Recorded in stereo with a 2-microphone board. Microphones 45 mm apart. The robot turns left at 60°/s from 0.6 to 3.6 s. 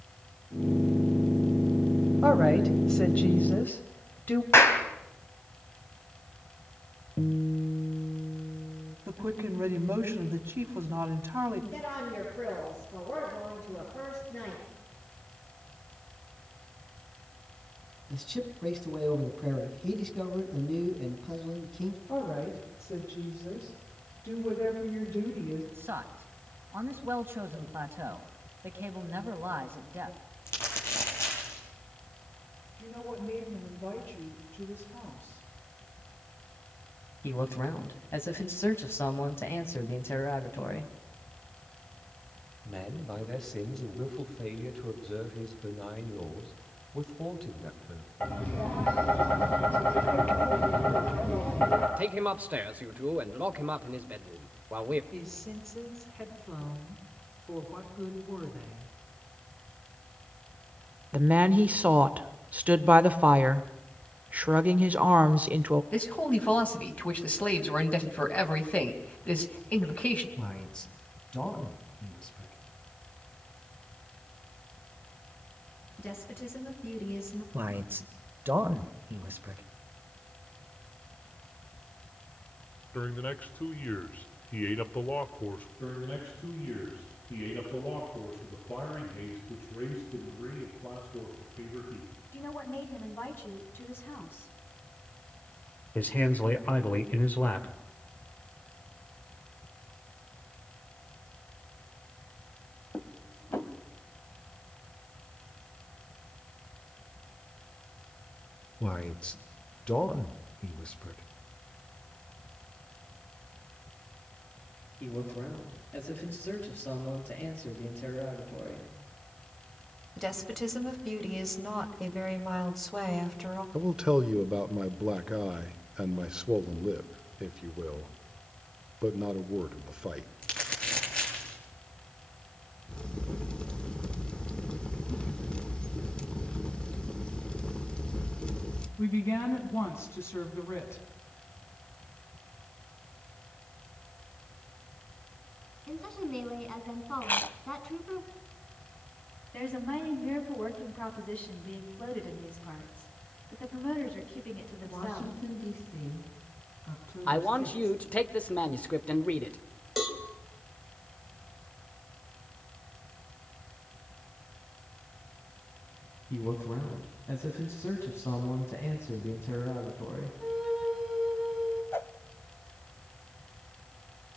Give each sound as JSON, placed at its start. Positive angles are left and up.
{"t": 2.2, "sound": "a woman speaking", "azimuth_deg": -155, "distance_m": 2.0}
{"t": 4.5, "sound": "a clap", "side_deg": 65, "distance_m": 2.5}
{"t": 7.2, "sound": "a guitar", "side_deg": 40, "distance_m": 1.1}
{"t": 9.1, "sound": "a woman speaking", "side_deg": -65, "distance_m": 2.0}
{"t": 11.7, "sound": "a woman speaking", "side_deg": 55, "distance_m": 8.0}
{"t": 18.1, "sound": "a man speaking", "side_deg": 10, "distance_m": 3.0}
{"t": 22.1, "sound": "a woman speaking", "side_deg": 80, "distance_m": 9.5}
{"t": 25.7, "sound": "a man speaking", "side_deg": -55, "distance_m": 2.0}
{"t": 30.5, "sound": "crumpling", "side_deg": 80, "distance_m": 7.5}
{"t": 32.8, "sound": "a woman speaking", "side_deg": 55, "distance_m": 8.5}
{"t": 37.2, "sound": "a man speaking", "side_deg": 65, "distance_m": 2.0}
{"t": 42.6, "sound": "a man speaking", "side_deg": 10, "distance_m": 2.5}
{"t": 48.2, "sound": "tapping", "side_deg": 40, "distance_m": 4.5}
{"t": 52.0, "sound": "a man speaking", "side_deg": -35, "distance_m": 1.3}
{"t": 55.1, "sound": "a woman speaking", "side_deg": 5, "distance_m": 4.0}
{"t": 61.1, "sound": "a woman speaking", "side_deg": -35, "distance_m": 1.0}
{"t": 65.9, "sound": "a man speaking", "side_deg": 35, "distance_m": 2.5}
{"t": 70.4, "sound": "a man speaking", "side_deg": 20, "distance_m": 4.0}
{"t": 76.0, "sound": "a woman speaking", "side_deg": 60, "distance_m": 4.5}
{"t": 77.5, "sound": "a man speaking", "side_deg": -55, "distance_m": 1.2}
{"t": 82.9, "sound": "a man speaking", "side_deg": 35, "distance_m": 1.1}
{"t": 85.8, "sound": "a man speaking", "side_deg": 80, "distance_m": 8.5}
{"t": 92.3, "sound": "a woman speaking", "side_deg": 60, "distance_m": 4.0}
{"t": 96.0, "sound": "a man speaking", "side_deg": 40, "distance_m": 1.7}
{"t": 102.9, "sound": "dishes clattering", "side_deg": 70, "distance_m": 1.5}
{"t": 108.8, "sound": "a man speaking", "side_deg": 25, "distance_m": 0.9}
{"t": 115.0, "sound": "a man speaking", "side_deg": 50, "distance_m": 6.5}
{"t": 120.2, "sound": "a woman speaking", "side_deg": 5, "distance_m": 2.5}
{"t": 123.7, "sound": "a man speaking", "side_deg": -20, "distance_m": 1.0}
{"t": 130.4, "sound": "crumpling", "side_deg": 30, "distance_m": 6.0}
{"t": 132.9, "sound": "a crack", "side_deg": 25, "distance_m": 0.8}
{"t": 139.0, "sound": "a woman speaking", "side_deg": 75, "distance_m": 3.5}
{"t": 145.9, "sound": "a woman speaking", "side_deg": 15, "distance_m": 3.5}
{"t": 147.2, "sound": "chewing", "side_deg": 45, "distance_m": 0.6}
{"t": 149.5, "sound": "a woman speaking", "side_deg": 35, "distance_m": 4.0}
{"t": 154.8, "sound": "a woman speaking", "side_deg": 70, "distance_m": 4.0}
{"t": 157.3, "sound": "a man speaking", "side_deg": 35, "distance_m": 1.1}
{"t": 160.0, "sound": "a cowbell", "side_deg": -5, "distance_m": 2.0}
{"t": 166.3, "sound": "a man speaking", "side_deg": 70, "distance_m": 3.5}
{"t": 170.4, "sound": "a flute", "side_deg": -10, "distance_m": 1.9}
{"t": 171.9, "sound": "a whoosh", "side_deg": 55, "distance_m": 0.8}